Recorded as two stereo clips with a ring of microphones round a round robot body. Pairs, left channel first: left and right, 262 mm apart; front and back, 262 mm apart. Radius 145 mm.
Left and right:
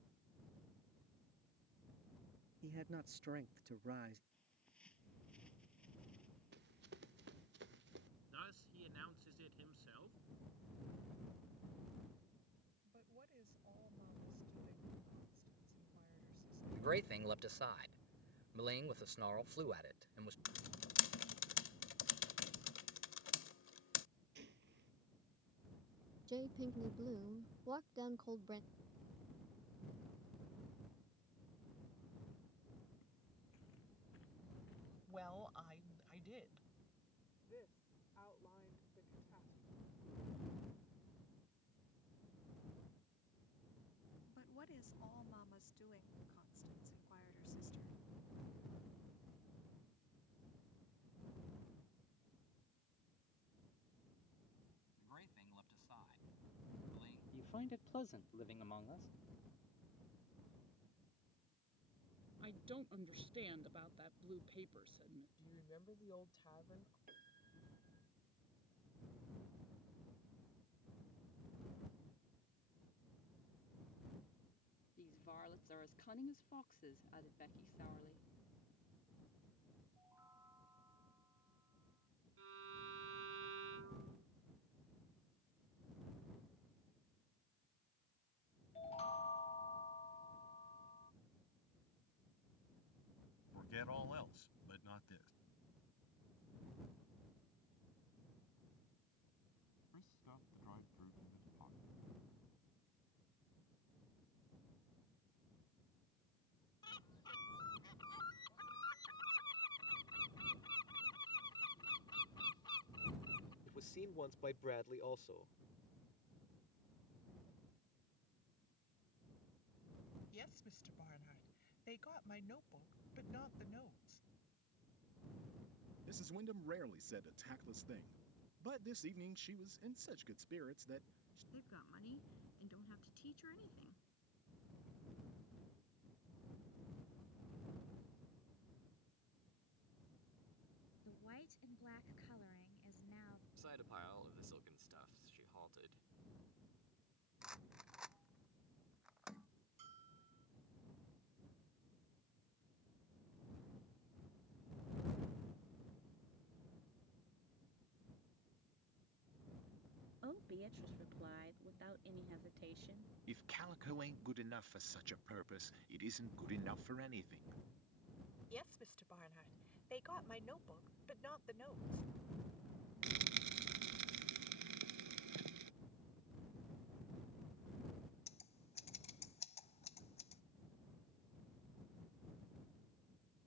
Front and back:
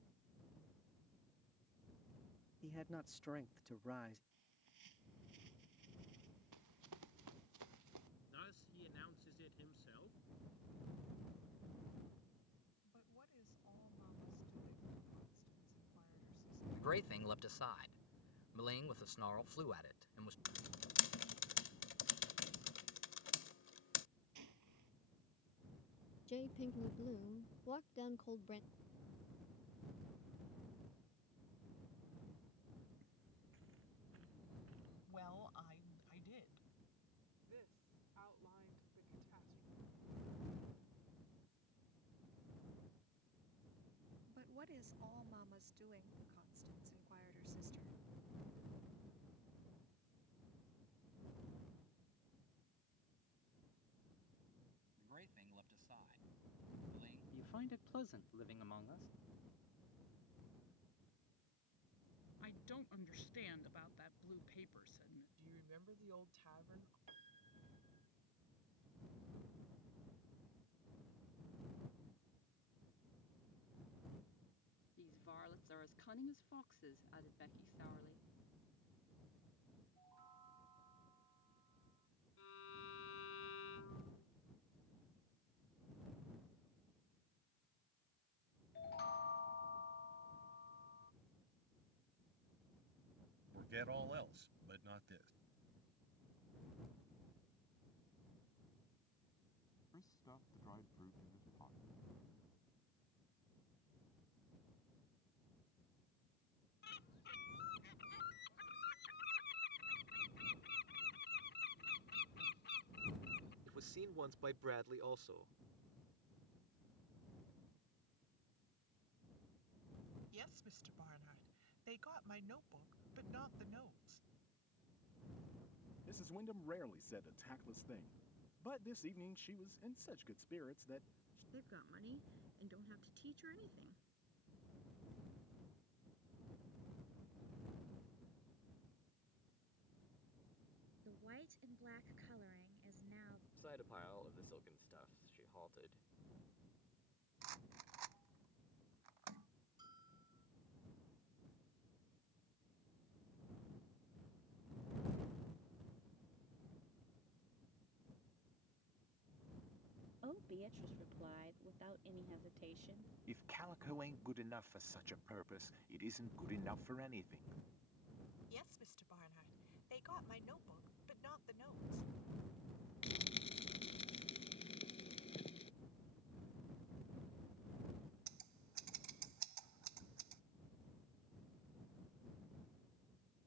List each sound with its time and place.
2.6 s a man speaking: 90° right
4.3 s a bird: 175° left
6.5 s running footsteps: 150° right; by 8.1 s 145° right
8.3 s a man speaking: 55° right
12.8 s a woman speaking: 35° right
16.7 s a man speaking: 40° right
20.4 s typing on a keyboard: 45° left
24.4 s a gunshot: 150° right
26.3 s a woman speaking: 30° right
33.0 s footsteps: 125° left; by 35.0 s 150° left
35.1 s a woman speaking: 5° right
37.5 s a woman speaking: 170° left
44.3 s a woman speaking: 135° left
55.0 s a man speaking: 120° left
57.3 s a man speaking: 25° left
62.4 s a woman speaking: 20° right
65.4 s a woman speaking: 165° left
67.1 s a piano: 155° right
75.0 s a woman speaking: 35° left
80.0 s a chime: 170° right
82.4 s a violin: 50° right
88.8 s a chime: 30° left
93.5 s a man speaking: 130° left
99.9 s a man speaking: 75° left
106.8 s a bird: 25° left
113.7 s a man speaking: 150° left
120.3 s a woman speaking: 150° left
126.1 s a man speaking: 80° right
131.5 s a woman speaking: 130° left
141.1 s a woman speaking: 135° left
143.6 s a man speaking: 85° right
147.4 s a rattle: straight behind
149.8 s a bell: 105° right
160.2 s a woman speaking: 125° right
163.3 s a man speaking: 100° right
168.5 s a woman speaking: 5° left
173.0 s frying: 75° right
178.3 s scissors: 160° left